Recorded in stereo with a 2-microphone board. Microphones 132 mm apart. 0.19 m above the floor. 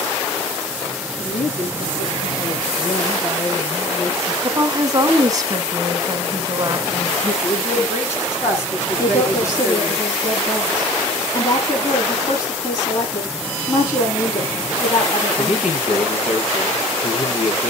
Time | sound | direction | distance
1.2 | a woman speaking | 65° left (ahead or behind) | 3.5 m
4.4 | a woman speaking | 30° right (ahead or behind) | 1.1 m
7.4 | a woman speaking | 60° left (ahead or behind) | 8.5 m
9.0 | a woman speaking | 25° left (ahead or behind) | 7 m
15.4 | a man speaking | 65° left (ahead or behind) | 3 m